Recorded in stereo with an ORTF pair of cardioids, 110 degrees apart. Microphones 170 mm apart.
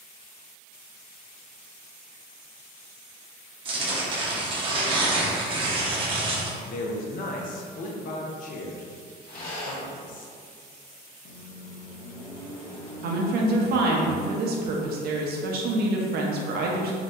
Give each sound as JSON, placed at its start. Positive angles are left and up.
{"t": 3.6, "sound": "tearing paper", "azimuth_deg": -30, "distance_m": 0.7}
{"t": 6.6, "sound": "a man speaking", "azimuth_deg": 55, "distance_m": 0.5}
{"t": 9.3, "sound": "a rattle", "azimuth_deg": 60, "distance_m": 0.8}
{"t": 11.2, "sound": "a microwave", "azimuth_deg": 60, "distance_m": 0.8}
{"t": 13.0, "sound": "a woman speaking", "azimuth_deg": -65, "distance_m": 0.7}